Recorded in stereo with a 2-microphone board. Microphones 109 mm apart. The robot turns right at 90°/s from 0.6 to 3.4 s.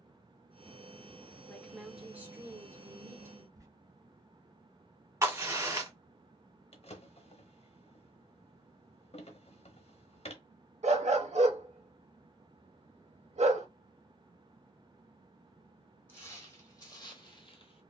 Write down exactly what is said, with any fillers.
Like mountain streams we meet.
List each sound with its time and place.
1.5 s a woman speaking: 15° left (ahead or behind), 0.8 m; by 3.5 s 15° right (ahead or behind), 0.8 m
3.6 s a squeak: 30° right (ahead or behind), 0.7 m
5.2 s a crack: 30° right (ahead or behind), 1.7 m
6.7 s a drawer: 65° left (ahead or behind), 0.7 m
10.8 s a dog barking: 75° right (ahead or behind), 0.7 m
16.1 s footsteps: 20° left (ahead or behind), 1.4 m; by 17.8 s 55° left (ahead or behind), 0.9 m